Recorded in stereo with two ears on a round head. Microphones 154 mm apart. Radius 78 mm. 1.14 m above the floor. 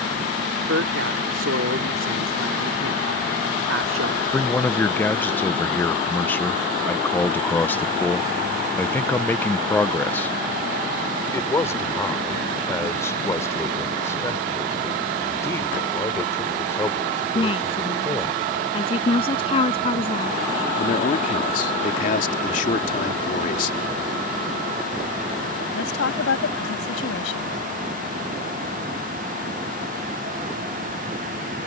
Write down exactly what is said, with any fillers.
Earth-carrying sword uses magnetic half-shell. Bring one of your gadgets over here, Mercer, I called across the pool. I think I'm making progress. It wasn't much, as was to have been expected. Indeed, Noah, the trick to teleporting Nay, is in sir. form. I take no such coward's part as that. On their own accounts, they passed a short time in racing. Let's talk about the present situation.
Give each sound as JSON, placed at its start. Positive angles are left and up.
{"t": 0.6, "sound": "a man speaking", "side_deg": -80}
{"t": 4.3, "sound": "a man speaking", "side_deg": 10}
{"t": 11.3, "sound": "a man speaking", "side_deg": 15}
{"t": 17.4, "sound": "a woman speaking", "side_deg": 35}
{"t": 20.8, "sound": "a man speaking", "side_deg": 45}
{"t": 25.7, "sound": "a woman speaking", "side_deg": 85}